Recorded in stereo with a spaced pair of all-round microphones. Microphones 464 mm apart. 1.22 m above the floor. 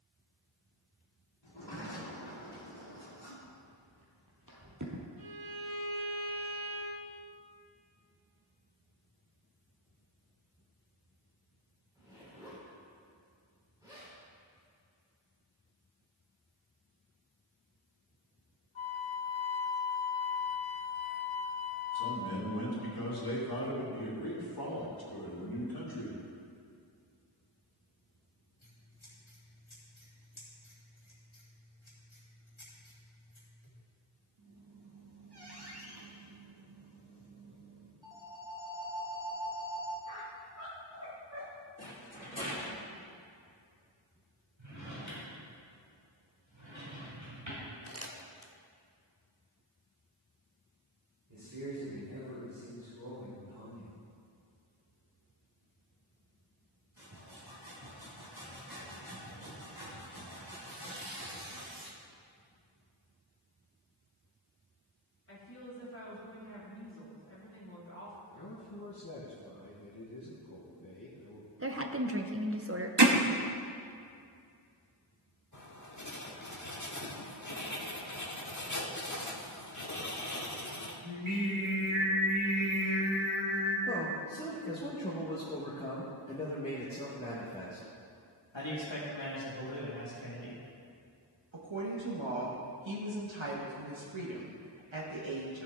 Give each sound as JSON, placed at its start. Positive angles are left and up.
{"t": 1.4, "sound": "a sliding door", "side_deg": 70, "distance_m": 2.5}
{"t": 3.5, "sound": "footsteps", "side_deg": -50, "distance_m": 2.5}
{"t": 5.2, "sound": "a violin", "side_deg": -45, "distance_m": 3.5}
{"t": 11.9, "sound": "a zipper", "side_deg": -10, "distance_m": 3.5}
{"t": 18.8, "sound": "a flute", "side_deg": 75, "distance_m": 1.5}
{"t": 21.9, "sound": "a man speaking", "side_deg": 50, "distance_m": 2.5}
{"t": 28.6, "sound": "scissors", "side_deg": 80, "distance_m": 2.5}
{"t": 34.4, "sound": "a squeak", "side_deg": -55, "distance_m": 1.6}
{"t": 38.0, "sound": "a phone ringing", "side_deg": -70, "distance_m": 1.7}
{"t": 40.1, "sound": "a squeak", "side_deg": -35, "distance_m": 3.0}
{"t": 41.8, "sound": "a rattle", "side_deg": 20, "distance_m": 2.5}
{"t": 44.6, "sound": "a drawer", "side_deg": -80, "distance_m": 4.5}
{"t": 47.9, "sound": "crumpling", "side_deg": -30, "distance_m": 0.9}
{"t": 51.3, "sound": "a man speaking", "side_deg": -45, "distance_m": 4.0}
{"t": 57.0, "sound": "sawing", "side_deg": -55, "distance_m": 3.5}
{"t": 60.7, "sound": "tearing paper", "side_deg": -50, "distance_m": 1.3}
{"t": 65.3, "sound": "a woman speaking", "side_deg": 25, "distance_m": 2.5}
{"t": 68.3, "sound": "a man speaking", "side_deg": 40, "distance_m": 1.4}
{"t": 71.6, "sound": "a woman speaking", "side_deg": -30, "distance_m": 0.7}
{"t": 73.0, "sound": "hammering", "side_deg": -60, "distance_m": 1.0}
{"t": 75.5, "sound": "writing", "side_deg": 40, "distance_m": 1.1}
{"t": 81.0, "sound": "singing", "side_deg": -80, "distance_m": 2.5}
{"t": 83.9, "sound": "a man speaking", "side_deg": 15, "distance_m": 1.4}
{"t": 88.5, "sound": "a man speaking", "side_deg": 70, "distance_m": 2.0}
{"t": 91.5, "sound": "a woman speaking", "side_deg": -75, "distance_m": 1.2}